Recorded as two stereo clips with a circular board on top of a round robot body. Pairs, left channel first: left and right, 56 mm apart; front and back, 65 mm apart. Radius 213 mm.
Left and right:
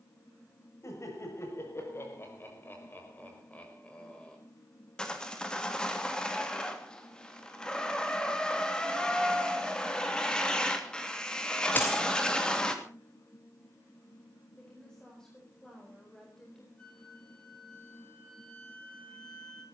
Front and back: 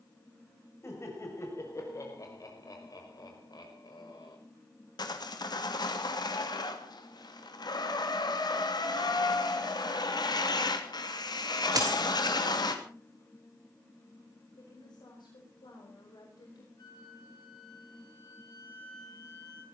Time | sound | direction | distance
0.8 | laughter | 55° left | 7 m
5.0 | sawing | 10° left | 3 m
11.8 | a dropped coin | 150° left | 0.7 m
14.6 | a woman speaking | 10° left | 4.5 m
16.8 | a flute | 15° left | 5 m